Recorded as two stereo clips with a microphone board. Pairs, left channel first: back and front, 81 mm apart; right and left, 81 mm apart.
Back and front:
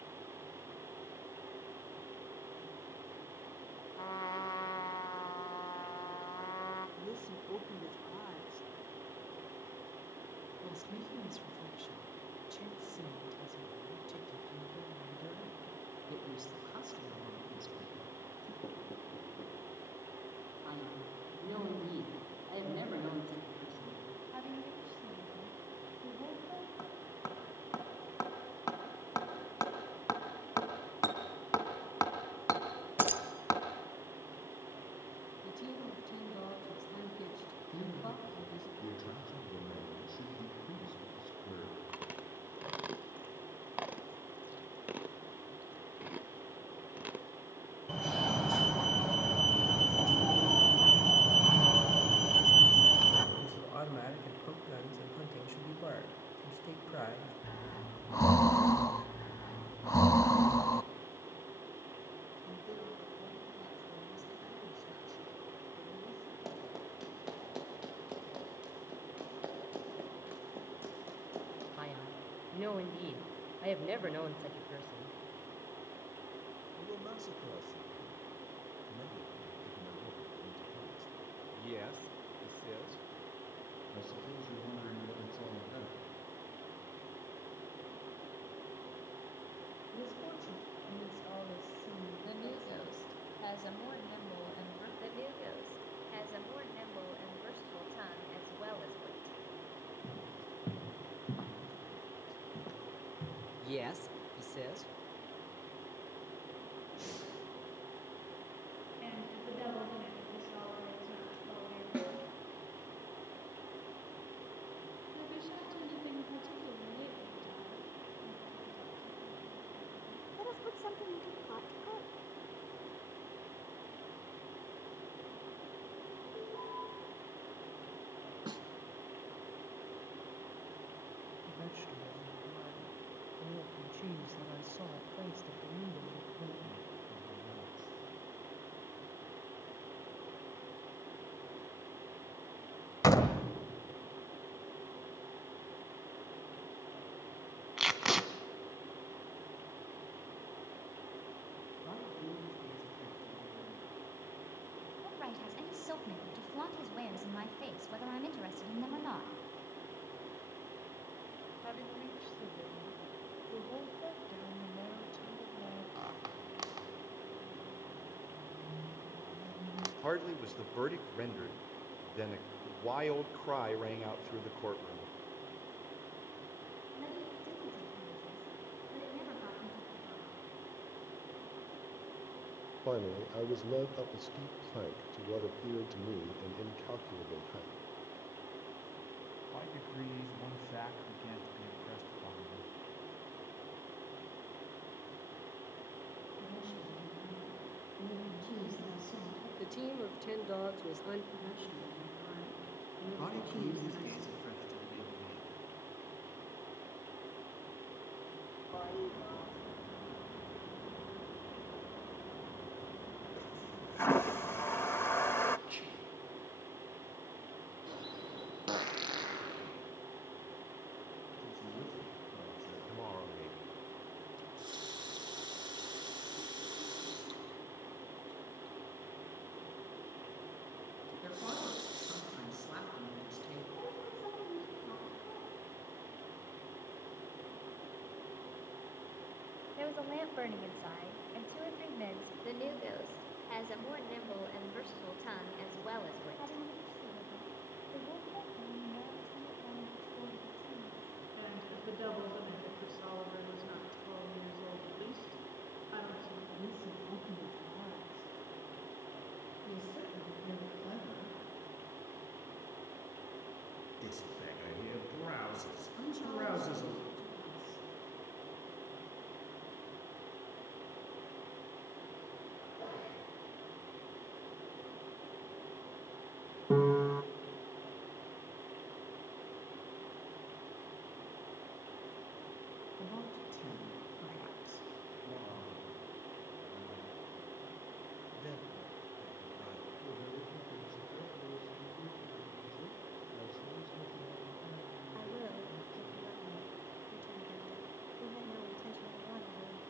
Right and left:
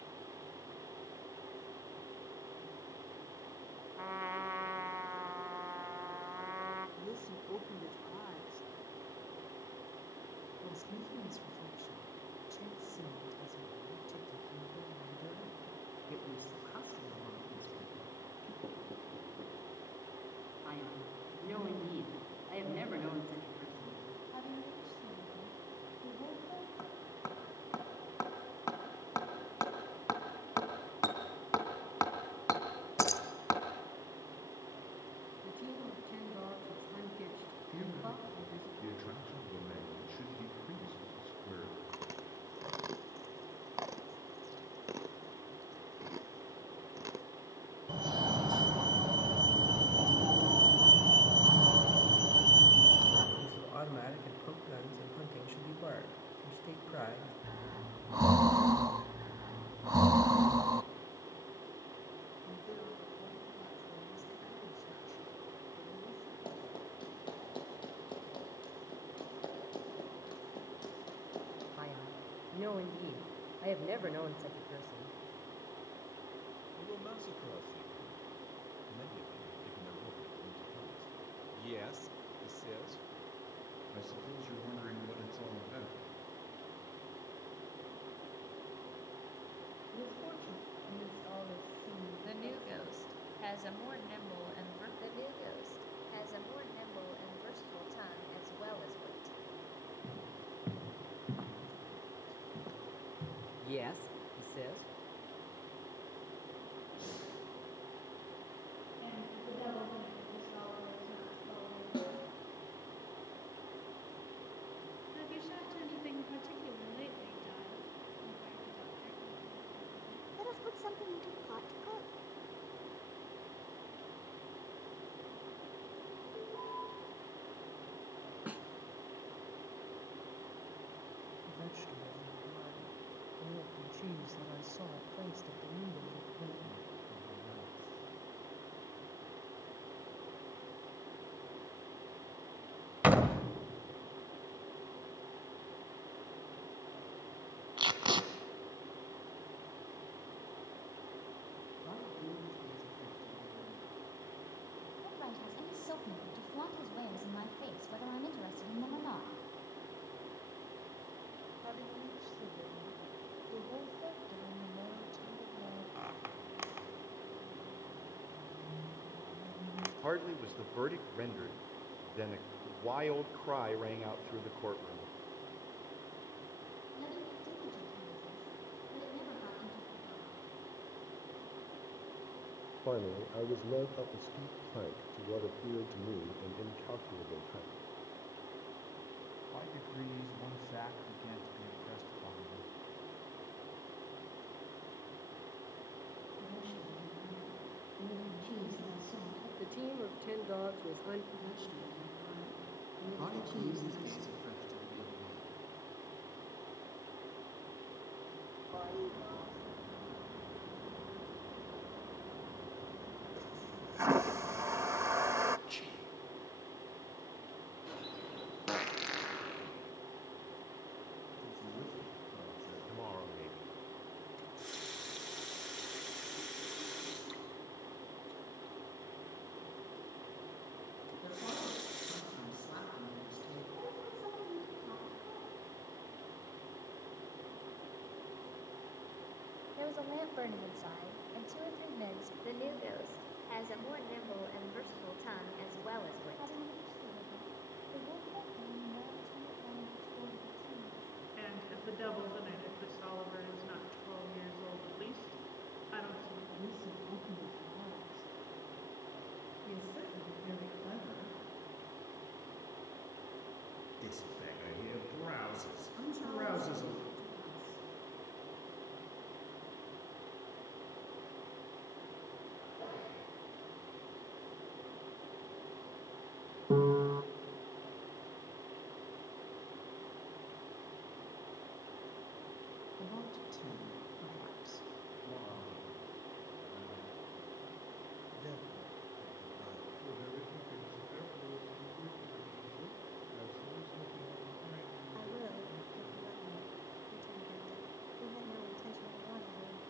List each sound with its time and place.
4.0 s a trumpet: 150° left, 0.8 m
7.0 s a woman speaking: 140° right, 0.9 m
10.6 s a woman speaking: 80° right, 1.7 m
16.1 s a woman speaking: 20° right, 4 m
18.6 s knocking: 160° left, 7.5 m
20.6 s a man speaking: 25° left, 4 m
24.3 s a woman speaking: 70° right, 3 m
26.8 s hammering: 135° right, 2.5 m
33.0 s keys jangling: 55° right, 1.0 m
35.4 s a woman speaking: 160° left, 4 m
37.7 s a man speaking: 165° right, 4.5 m
41.9 s chewing: 60° left, 0.6 m
47.9 s a fire alarm: 95° left, 4 m
53.4 s a man speaking: 140° right, 2 m
57.4 s breathing: 130° left, 0.6 m
62.5 s a woman speaking: 40° right, 5.5 m
66.5 s running footsteps: 90° right, 6 m; by 71.7 s 60° right, 5 m
71.8 s a man speaking: 70° left, 1.6 m
76.8 s a man speaking: 20° right, 1.7 m
81.6 s a man speaking: 15° left, 0.8 m
83.9 s a man speaking: straight behind, 4.5 m
89.9 s a woman speaking: 155° right, 1.8 m
92.2 s a woman speaking: straight behind, 2 m
95.0 s a woman speaking: 60° right, 1.4 m
100.0 s footsteps: 165° left, 4 m; by 103.4 s 135° left, 5 m
103.6 s a man speaking: 95° right, 0.8 m
107.0 s breathing: 85° right, 9 m
109.0 s a woman speaking: 80° right, 9.5 m
111.9 s a snare drum: 75° right, 3 m
115.1 s a woman speaking: 10° right, 6 m
120.4 s a woman speaking: straight behind, 0.9 m
126.3 s an alarm: 150° right, 8.5 m
128.5 s a snare drum: 20° left, 1.1 m
131.5 s a woman speaking: 50° left, 1.2 m
136.3 s a man speaking: 20° right, 4 m
143.0 s a door slam: 155° left, 1.6 m
147.8 s tape being pulled: 85° left, 1.1 m
151.8 s a man speaking: 125° right, 2.5 m
155.0 s a woman speaking: 85° right, 2.5 m
161.6 s a woman speaking: 105° left, 2 m
165.9 s a squeak: 30° left, 0.6 m
170.0 s a man speaking: 115° left, 1.0 m
176.9 s a woman speaking: 60° right, 3.5 m
182.8 s a man speaking: 85° right, 0.9 m
189.5 s a man speaking: 130° right, 2 m
196.4 s a woman speaking: 160° right, 8 m
199.6 s a woman speaking: 105° left, 0.8 m
201.3 s a woman speaking: 70° left, 4 m
203.2 s a man speaking: 130° left, 3.5 m
208.7 s a toilet flushing: 130° left, 0.5 m
215.7 s whispering: 5° right, 0.9 m
217.9 s a bird: straight ahead, 4 m
221.4 s a man speaking: 140° right, 4.5 m
222.9 s a man speaking: 155° right, 0.8 m
224.4 s a running tap: straight ahead, 4 m
231.2 s a woman speaking: 100° right, 7 m
233.7 s a woman speaking: 145° left, 6 m
239.8 s a woman speaking: 65° left, 1.7 m
242.4 s a woman speaking: 125° right, 1.6 m
246.4 s a woman speaking: 130° left, 1.8 m
251.4 s a woman speaking: 15° right, 5 m
256.5 s a woman speaking: 75° left, 2.5 m
259.6 s a woman speaking: 155° right, 6 m
264.0 s a man speaking: 135° right, 5 m
266.0 s a woman speaking: 150° left, 6 m
272.6 s a sneeze: 140° right, 7.5 m
276.7 s a piano: 85° left, 0.6 m
283.0 s a woman speaking: 120° right, 3.5 m
285.2 s a man speaking: 25° right, 9 m
288.3 s a man speaking: 105° left, 1.9 m
290.0 s a man speaking: 165° left, 4.5 m
295.1 s a woman speaking: 50° left, 1.2 m